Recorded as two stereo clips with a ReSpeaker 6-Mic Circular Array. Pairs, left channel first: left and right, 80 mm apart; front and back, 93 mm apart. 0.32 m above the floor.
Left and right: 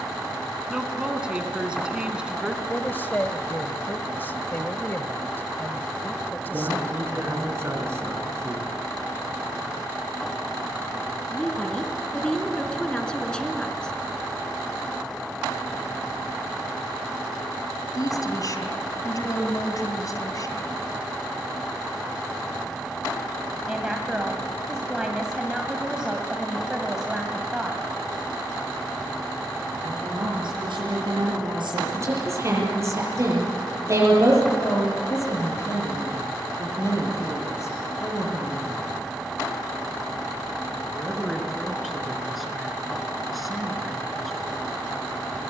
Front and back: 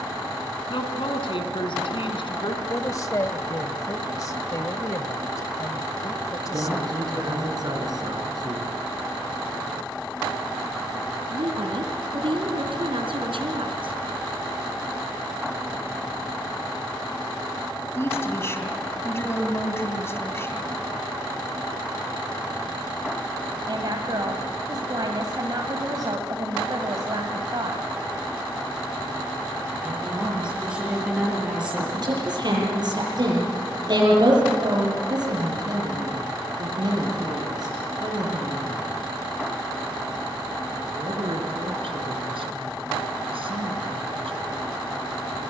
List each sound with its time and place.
0.7 s a woman speaking: 10° right, 3 m
2.7 s a man speaking: 35° left, 1.3 m
6.5 s a man speaking: 145° right, 4.5 m
11.3 s a woman speaking: 170° left, 3 m
17.9 s a woman speaking: 55° left, 2.5 m
23.7 s a woman speaking: 170° right, 1.9 m
29.8 s a woman speaking: 100° right, 6.5 m
31.9 s a woman speaking: 140° right, 8 m
34.5 s a woman speaking: 140° left, 7.5 m
40.9 s a man speaking: straight behind, 3.5 m